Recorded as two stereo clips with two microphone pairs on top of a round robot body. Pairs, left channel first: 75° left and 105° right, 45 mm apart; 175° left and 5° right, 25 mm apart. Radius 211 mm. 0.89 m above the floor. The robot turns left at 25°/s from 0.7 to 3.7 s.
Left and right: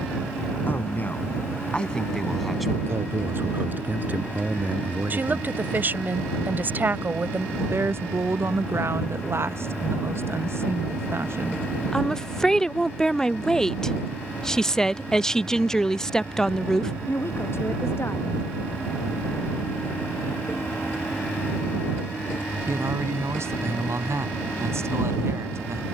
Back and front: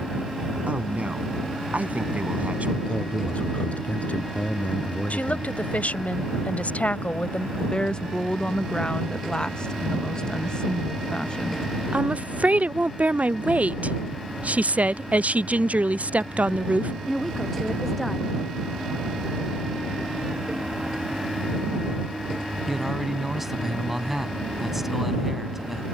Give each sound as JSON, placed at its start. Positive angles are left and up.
{"t": 0.7, "sound": "a man speaking", "azimuth_deg": 30}
{"t": 2.9, "sound": "a man speaking", "azimuth_deg": -140}
{"t": 5.1, "sound": "a woman speaking", "azimuth_deg": -155}
{"t": 7.6, "sound": "a woman speaking", "azimuth_deg": -130}
{"t": 11.9, "sound": "a woman speaking", "azimuth_deg": -5}
{"t": 17.1, "sound": "a woman speaking", "azimuth_deg": 95}
{"t": 22.7, "sound": "a man speaking", "azimuth_deg": -85}